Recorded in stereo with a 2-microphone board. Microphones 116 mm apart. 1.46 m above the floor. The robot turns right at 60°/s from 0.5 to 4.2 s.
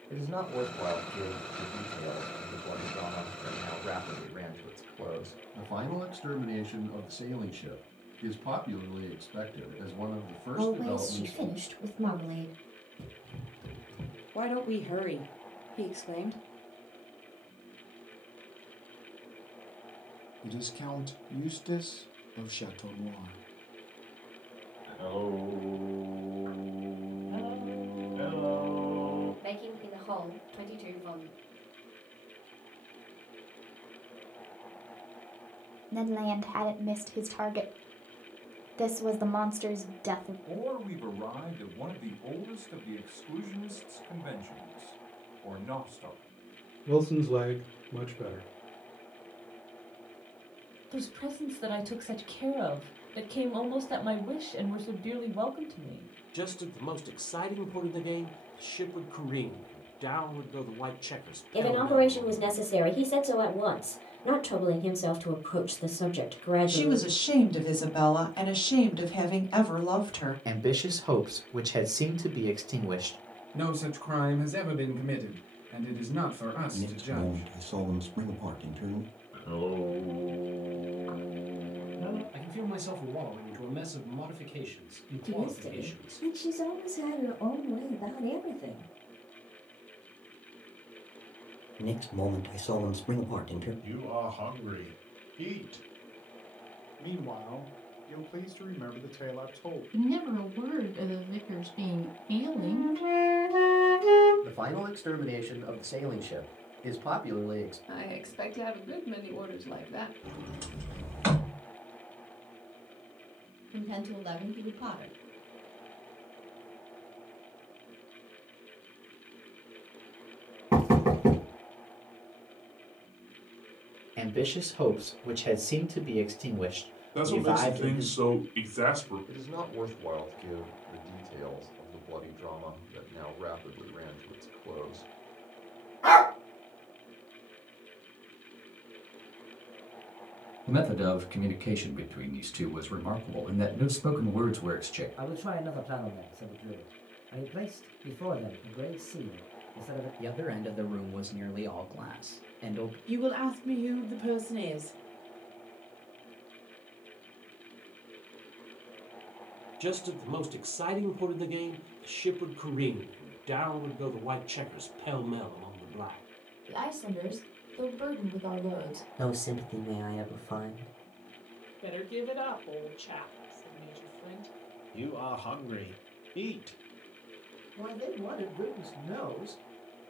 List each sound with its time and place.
0.1 s a man speaking: 20° right, 0.9 m; by 5.4 s 155° right, 0.9 m
5.5 s a man speaking: 75° right (ahead or behind), 1.4 m
10.6 s a woman speaking: 80° right, 1.3 m
13.0 s running footsteps: 40° right (ahead or behind), 1.9 m; by 14.1 s 20° right (ahead or behind), 1.5 m
14.3 s a woman speaking: 70° left (ahead or behind), 0.6 m
20.4 s a man speaking: 45° left (ahead or behind), 0.6 m
24.9 s singing: 60° right (ahead or behind), 1.4 m
29.4 s a woman speaking: 65° right (ahead or behind), 1.1 m
35.9 s a woman speaking: 20° right (ahead or behind), 0.6 m
40.5 s a man speaking: 20° right (ahead or behind), 1.0 m
46.9 s a man speaking: centre (ahead or behind), 0.6 m
50.9 s a woman speaking: 35° right (ahead or behind), 1.2 m
56.3 s a man speaking: 40° left (ahead or behind), 0.6 m
61.5 s a woman speaking: 60° left (ahead or behind), 0.9 m
66.7 s a woman speaking: 40° left (ahead or behind), 0.9 m
70.5 s a man speaking: 35° right (ahead or behind), 0.7 m
73.5 s a man speaking: 15° right (ahead or behind), 0.9 m
76.7 s a man speaking: 60° right (ahead or behind), 0.7 m
79.3 s singing: 35° left (ahead or behind), 1.4 m
82.3 s a man speaking: 75° right (ahead or behind), 1.3 m
85.2 s a woman speaking: 35° left (ahead or behind), 0.7 m
91.8 s a man speaking: 85° left, 0.7 m
93.8 s a man speaking: 60° right (ahead or behind), 1.0 m
97.0 s a man speaking: 35° left (ahead or behind), 0.8 m
99.9 s a woman speaking: 30° right (ahead or behind), 1.2 m
102.6 s a flute: 50° right (ahead or behind), 1.1 m
104.4 s a man speaking: 25° right (ahead or behind), 1.0 m
107.9 s a woman speaking: 40° left (ahead or behind), 1.0 m
110.2 s a sliding door: 20° right (ahead or behind), 1.3 m
113.7 s a woman speaking: 60° right (ahead or behind), 1.0 m
120.7 s knocking: 25° right (ahead or behind), 1.3 m
124.2 s a man speaking: 75° right (ahead or behind), 1.3 m
127.2 s a man speaking: 65° right (ahead or behind), 0.9 m
129.3 s a man speaking: 30° right (ahead or behind), 0.8 m
136.0 s a dog barking: 25° left (ahead or behind), 1.1 m
140.7 s a man speaking: 30° right (ahead or behind), 1.2 m
145.2 s a man speaking: 30° right (ahead or behind), 1.3 m
150.2 s a man speaking: 15° right (ahead or behind), 0.8 m
153.1 s a woman speaking: 75° right (ahead or behind), 1.1 m
159.8 s a man speaking: 60° right (ahead or behind), 0.8 m
166.7 s a woman speaking: 50° right (ahead or behind), 1.2 m
169.2 s a man speaking: 25° left (ahead or behind), 1.2 m
171.8 s a woman speaking: 60° left (ahead or behind), 0.7 m
174.9 s a man speaking: 60° left (ahead or behind), 0.5 m
177.8 s a man speaking: 45° right (ahead or behind), 1.3 m